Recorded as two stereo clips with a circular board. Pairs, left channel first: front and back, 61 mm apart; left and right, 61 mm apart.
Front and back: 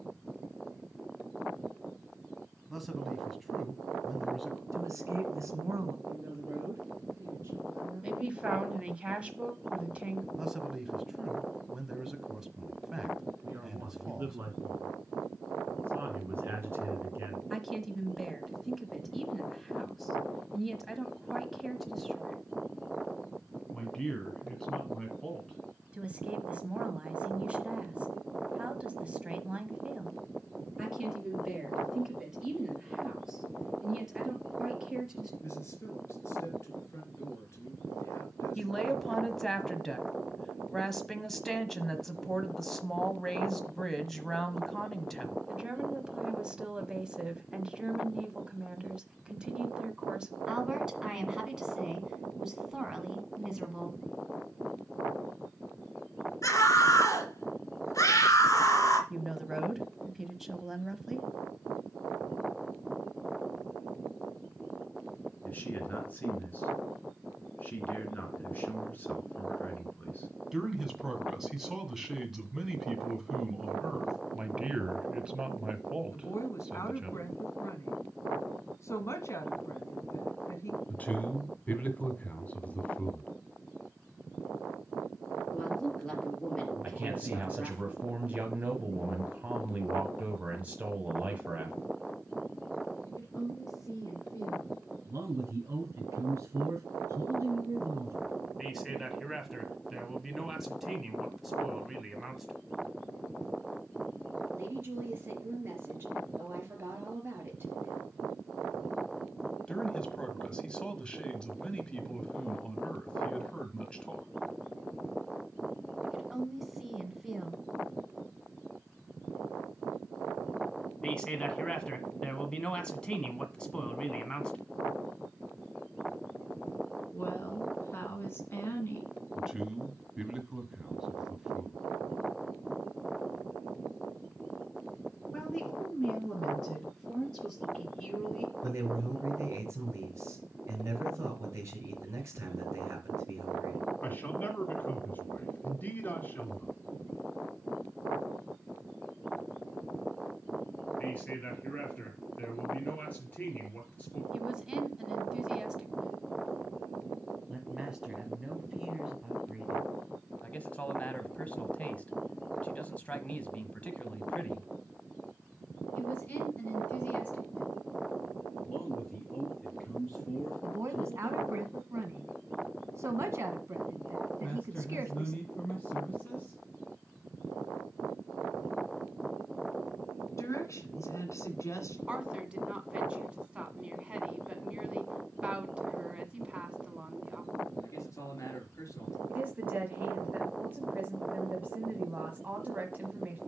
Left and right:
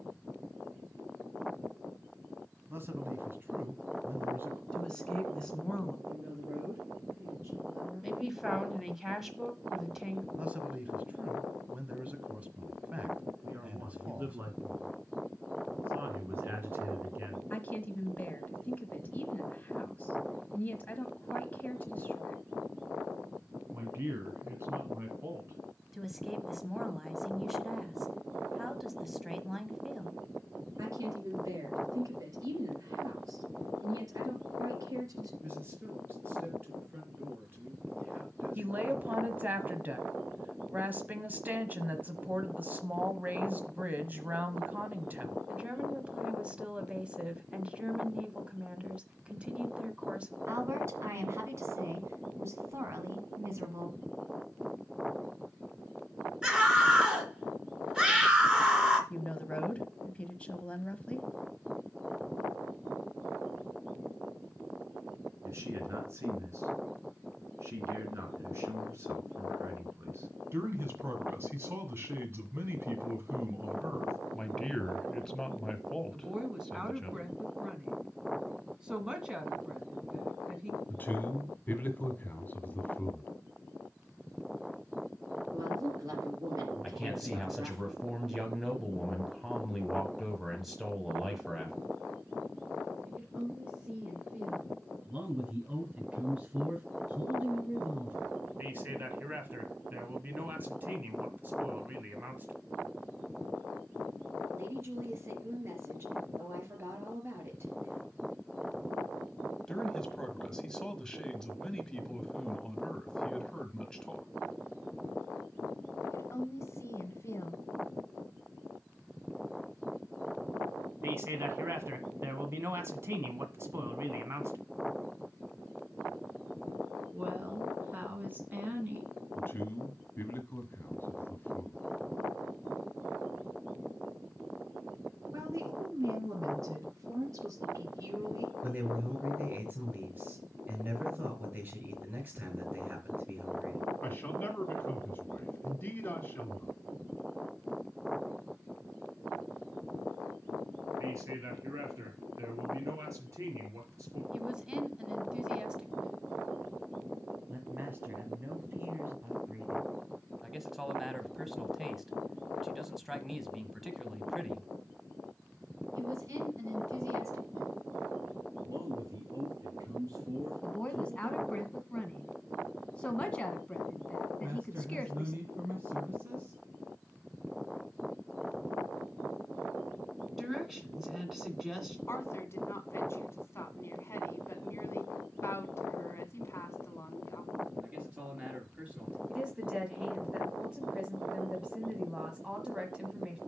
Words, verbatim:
Thus a belief is true when there is a... To escape this normal, you know the road? May be found in a cash book or the king. Thus a belief is true when there is a corresponding fact and is false. He lived life well. He thought he was agitated again. I can't even bear to think of it, even in the house, and yet I don't quite care to destroy it. My dear, it's not my fault. To escape this moralizing, you should ask, how does the straight line feel? I can't even bear to think of it, even in the house, and yet I don't quite care to... Missus Phillips stepped to the front door to meet the... He lay upon its afterdeck, grasping a stanchion that supported the small raised bridge round the conning tower. The German reply was still evasive, and German naval commanders continued their course. Albert, I am happy to say, was thoroughly miserable. You know the road? Repeated Chauvelin roughly. If she had not seen this, she dared not have shown herself from her hiding place. During his progress, he saw the shades of many people of whom, on earth, my dear, it's not my fault. The boy was out of breath with running. So much out of breath, in fact, that he... The two biblical accounts of the flood. I can't see how such a reformed young noblewoman calmly walked over and stole a life raft. I could only see and feel. Along with the oath it comes forth, holding a revolver. They say that hereafter there will be no ascertaining what the spoil really amounts to. Lady Julia sent you a message, though I forgot all about it till now. During his progress, he saw the shades of many people of whom, on earth, he had heard much talk. Only see and feel. They say that hereafter there will be no ascertaining what the spoil really amounts to. Well, how is Annie? The two biblical accounts of the flood. While the old man lamented, Florence was looking eerily. When they were hungry, they ate some leaves, and never thought what they should eat the next time that they happened to be hungry. I shall never become his wife. Indeed, I shall not. They say that hereafter there will be no ascertaining what the spoil. He was in an enthusiastic mood. Let Master have no fears about breathing. I guess it's all a matter of personal taste, but she doesn't strike me as being particularly pretty. He was in an enthusiastic mood. Along with the oath it comes forth. The boy was out of breath with running. So much out of breath, in fact, that Master he could scarcely... Master has no need for my services? Directions and suggestions. Arthur did not venture to stop near Hetty, but merely bowed to her as he passed along the opposite. I guess it's all a matter of personal... It is the dead hand that holds imprisoned within the obscenity laws all direct information.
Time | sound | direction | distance
2.7 | a man speaking | 90° right | 1.4 m
4.7 | a woman speaking | 165° left | 2 m
6.1 | a woman speaking | 140° right | 3 m
8.0 | a man speaking | 160° right | 1.4 m
10.4 | a man speaking | 110° right | 1.0 m
13.4 | a man speaking | 140° right | 2.5 m
17.5 | a woman speaking | 85° left | 1.2 m
23.7 | a man speaking | 75° right | 1.7 m
25.9 | a woman speaking | 170° right | 1.1 m
30.8 | a woman speaking | 100° right | 3.5 m
35.4 | a man speaking | 40° right | 3.5 m
38.5 | a woman speaking | 80° right | 1.1 m
45.5 | a woman speaking | 125° right | 1.0 m
50.5 | a woman speaking | 105° right | 2 m
56.4 | a scream | 15° right | 2.5 m
59.1 | a woman speaking | 100° left | 1.0 m
65.5 | a man speaking | 60° right | 2.5 m
70.5 | a man speaking | 100° right | 2 m
74.3 | a man speaking | 145° left | 1.0 m
76.1 | a woman speaking | 15° right | 1.6 m
80.9 | a man speaking | 50° left | 1.4 m
85.5 | a woman speaking | 75° right | 4.5 m
86.8 | a man speaking | 170° right | 1.3 m
93.1 | a woman speaking | 25° right | 3.5 m
95.0 | a man speaking | 160° right | 3 m
98.6 | a man speaking | 100° right | 1.8 m
104.6 | a woman speaking | 130° right | 3.5 m
109.7 | a man speaking | 35° left | 1.4 m
116.0 | a woman speaking | 90° left | 1.7 m
121.0 | a man speaking | 70° right | 1.6 m
127.1 | a woman speaking | 40° right | 2.5 m
129.3 | a man speaking | 105° left | 1.2 m
135.3 | a woman speaking | 75° right | 3.5 m
138.6 | a man speaking | 145° right | 4 m
144.0 | a man speaking | 40° left | 1.3 m
151.0 | a man speaking | 65° right | 4 m
154.3 | a woman speaking | 125° right | 1.3 m
157.5 | a man speaking | 105° right | 1.2 m
160.4 | a man speaking | 10° right | 1.0 m
165.9 | a woman speaking | 65° right | 4.5 m
168.6 | a man speaking | 85° right | 4 m
170.6 | a woman speaking | 155° left | 1.5 m
174.4 | a man speaking | 55° right | 1.8 m
180.3 | a woman speaking | 10° right | 2 m
182.1 | a woman speaking | 110° left | 1.5 m
187.8 | a man speaking | 30° right | 3.5 m
189.3 | a woman speaking | 150° right | 1.1 m